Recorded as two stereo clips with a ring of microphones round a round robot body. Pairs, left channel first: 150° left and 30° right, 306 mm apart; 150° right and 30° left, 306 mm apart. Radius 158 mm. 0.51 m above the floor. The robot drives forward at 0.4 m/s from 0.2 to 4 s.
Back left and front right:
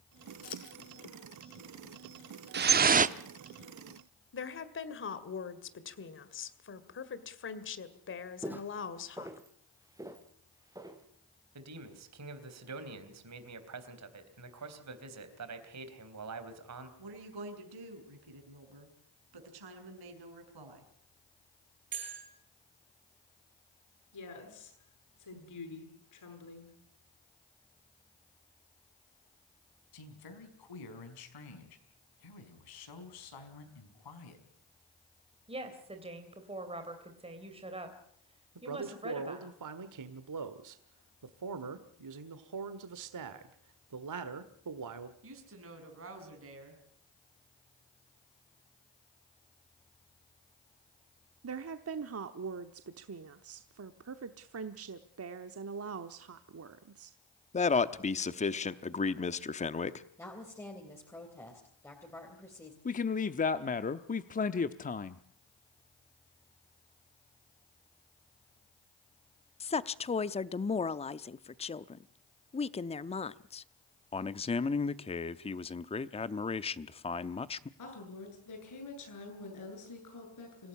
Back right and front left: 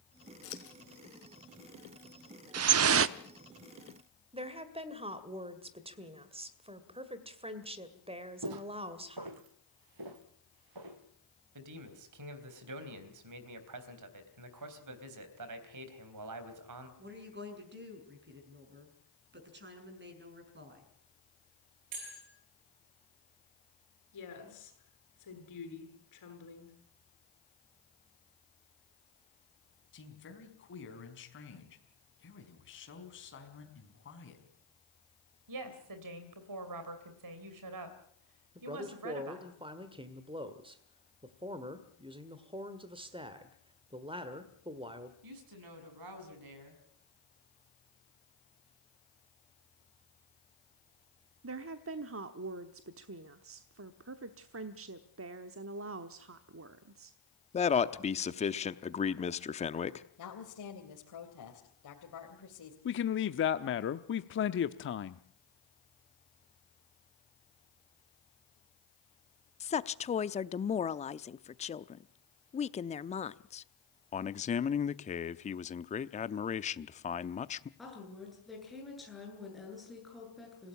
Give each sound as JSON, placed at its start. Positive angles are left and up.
{"t": 0.4, "sound": "scissors", "azimuth_deg": 175, "distance_m": 4.0}
{"t": 2.5, "sound": "dripping", "azimuth_deg": 15, "distance_m": 0.9}
{"t": 4.3, "sound": "a woman speaking", "azimuth_deg": 100, "distance_m": 2.0}
{"t": 8.4, "sound": "footsteps", "azimuth_deg": 55, "distance_m": 1.1}
{"t": 11.6, "sound": "a man speaking", "azimuth_deg": 5, "distance_m": 3.5}
{"t": 17.0, "sound": "a woman speaking", "azimuth_deg": -25, "distance_m": 5.5}
{"t": 21.9, "sound": "a bell", "azimuth_deg": 25, "distance_m": 9.5}
{"t": 24.1, "sound": "a woman speaking", "azimuth_deg": 180, "distance_m": 9.0}
{"t": 29.9, "sound": "a man speaking", "azimuth_deg": 155, "distance_m": 4.5}
{"t": 35.5, "sound": "a woman speaking", "azimuth_deg": 40, "distance_m": 3.0}
{"t": 38.5, "sound": "a man speaking", "azimuth_deg": -40, "distance_m": 1.5}
{"t": 45.2, "sound": "a woman speaking", "azimuth_deg": 20, "distance_m": 6.0}
{"t": 51.4, "sound": "a woman speaking", "azimuth_deg": -5, "distance_m": 1.0}
{"t": 57.5, "sound": "a man speaking", "azimuth_deg": 180, "distance_m": 0.9}
{"t": 60.2, "sound": "a woman speaking", "azimuth_deg": -130, "distance_m": 3.5}
{"t": 62.9, "sound": "a man speaking", "azimuth_deg": -160, "distance_m": 0.8}
{"t": 69.6, "sound": "a woman speaking", "azimuth_deg": -175, "distance_m": 0.6}
{"t": 74.1, "sound": "a man speaking", "azimuth_deg": -170, "distance_m": 0.7}
{"t": 77.8, "sound": "a woman speaking", "azimuth_deg": 120, "distance_m": 9.5}